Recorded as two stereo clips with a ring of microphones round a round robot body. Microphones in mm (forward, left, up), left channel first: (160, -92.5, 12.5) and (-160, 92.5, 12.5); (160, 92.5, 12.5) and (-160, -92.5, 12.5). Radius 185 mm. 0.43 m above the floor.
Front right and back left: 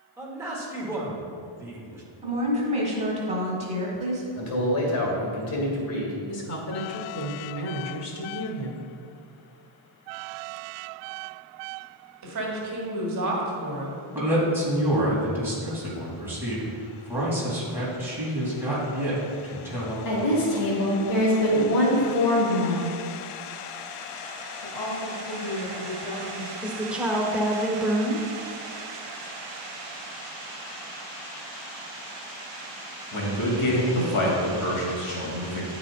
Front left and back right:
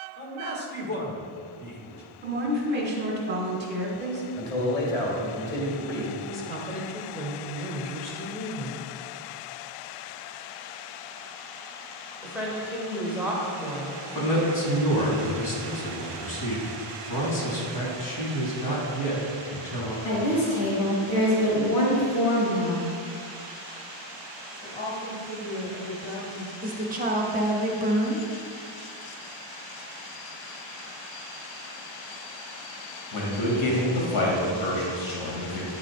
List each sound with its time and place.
0.2 s a man speaking: 70° left, 1.5 m
2.2 s a woman speaking: 160° right, 1.4 m
4.4 s a man speaking: 25° right, 2 m
6.3 s a woman speaking: 25° right, 1.7 m
12.2 s a woman speaking: 125° left, 1.8 m
14.2 s a man speaking: 65° left, 2.5 m
20.1 s a woman speaking: 5° right, 2 m
24.6 s a woman speaking: 35° right, 2.5 m
26.6 s a woman speaking: 125° right, 0.9 m
33.1 s a man speaking: 5° left, 2 m